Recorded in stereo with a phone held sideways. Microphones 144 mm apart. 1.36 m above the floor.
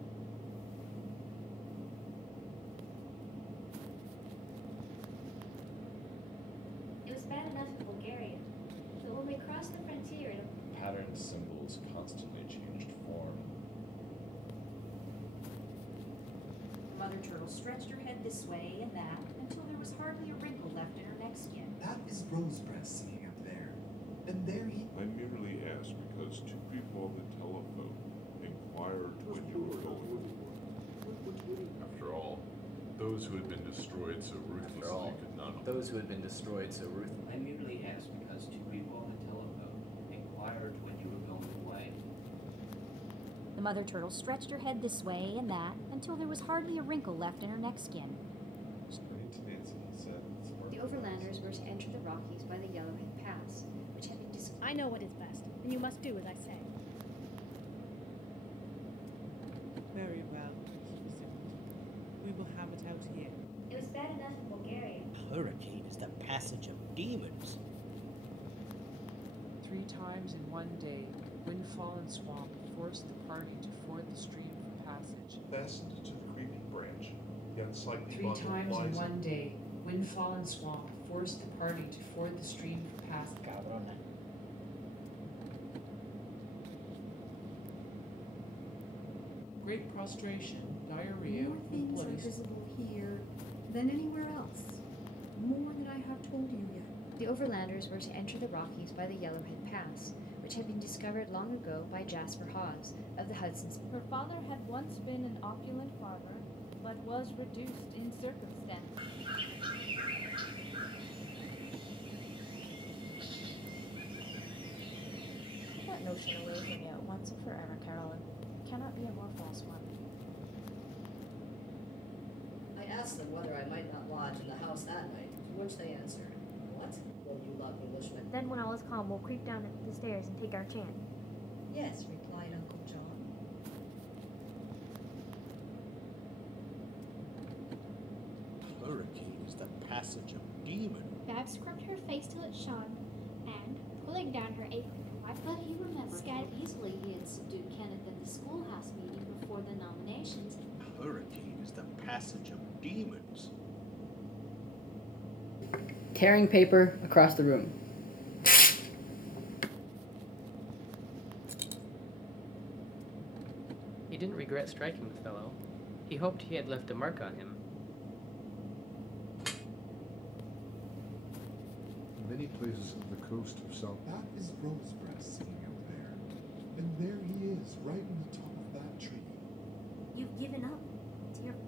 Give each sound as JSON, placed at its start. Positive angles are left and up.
{"t": 7.1, "sound": "a woman speaking", "side_deg": 70, "distance_m": 10.0}
{"t": 10.6, "sound": "a man speaking", "side_deg": 65, "distance_m": 2.5}
{"t": 16.9, "sound": "a woman speaking", "side_deg": 85, "distance_m": 4.5}
{"t": 21.8, "sound": "a man speaking", "side_deg": 80, "distance_m": 5.5}
{"t": 24.9, "sound": "a man speaking", "side_deg": 60, "distance_m": 1.8}
{"t": 29.2, "sound": "a man speaking", "side_deg": -45, "distance_m": 3.5}
{"t": 31.8, "sound": "a man speaking", "side_deg": -10, "distance_m": 2.5}
{"t": 34.6, "sound": "a man speaking", "side_deg": -20, "distance_m": 2.5}
{"t": 37.3, "sound": "a man speaking", "side_deg": 70, "distance_m": 8.5}
{"t": 43.6, "sound": "a woman speaking", "side_deg": -30, "distance_m": 0.7}
{"t": 49.1, "sound": "a man speaking", "side_deg": 80, "distance_m": 5.5}
{"t": 50.7, "sound": "a woman speaking", "side_deg": -80, "distance_m": 2.5}
{"t": 54.6, "sound": "a woman speaking", "side_deg": 70, "distance_m": 0.7}
{"t": 60.0, "sound": "a woman speaking", "side_deg": -65, "distance_m": 1.1}
{"t": 63.7, "sound": "a woman speaking", "side_deg": 75, "distance_m": 5.5}
{"t": 65.1, "sound": "a man speaking", "side_deg": -50, "distance_m": 1.0}
{"t": 69.6, "sound": "a woman speaking", "side_deg": -30, "distance_m": 1.3}
{"t": 75.5, "sound": "a man speaking", "side_deg": 50, "distance_m": 6.0}
{"t": 78.1, "sound": "a woman speaking", "side_deg": 85, "distance_m": 6.5}
{"t": 83.4, "sound": "a man speaking", "side_deg": -50, "distance_m": 1.5}
{"t": 89.6, "sound": "a woman speaking", "side_deg": 70, "distance_m": 2.5}
{"t": 91.3, "sound": "a woman speaking", "side_deg": 80, "distance_m": 2.5}
{"t": 97.2, "sound": "a woman speaking", "side_deg": 85, "distance_m": 1.7}
{"t": 103.9, "sound": "a woman speaking", "side_deg": 40, "distance_m": 1.8}
{"t": 109.0, "sound": "a bird", "side_deg": -35, "distance_m": 2.0}
{"t": 115.8, "sound": "a woman speaking", "side_deg": 30, "distance_m": 1.6}
{"t": 122.8, "sound": "a man speaking", "side_deg": 65, "distance_m": 4.5}
{"t": 128.3, "sound": "a woman speaking", "side_deg": 20, "distance_m": 1.2}
{"t": 131.7, "sound": "a woman speaking", "side_deg": 80, "distance_m": 7.0}
{"t": 138.6, "sound": "a man speaking", "side_deg": -35, "distance_m": 1.1}
{"t": 141.3, "sound": "a woman speaking", "side_deg": -45, "distance_m": 1.9}
{"t": 145.4, "sound": "a woman speaking", "side_deg": 35, "distance_m": 4.0}
{"t": 150.8, "sound": "a man speaking", "side_deg": 5, "distance_m": 2.0}
{"t": 155.6, "sound": "tearing paper", "side_deg": 80, "distance_m": 0.8}
{"t": 161.5, "sound": "a dropped coin", "side_deg": -15, "distance_m": 0.9}
{"t": 164.1, "sound": "a man speaking", "side_deg": 0, "distance_m": 1.4}
{"t": 169.4, "sound": "dripping", "side_deg": 0, "distance_m": 0.9}
{"t": 172.2, "sound": "a man speaking", "side_deg": 15, "distance_m": 1.3}
{"t": 174.1, "sound": "a man speaking", "side_deg": -60, "distance_m": 1.6}
{"t": 180.1, "sound": "a woman speaking", "side_deg": 20, "distance_m": 2.5}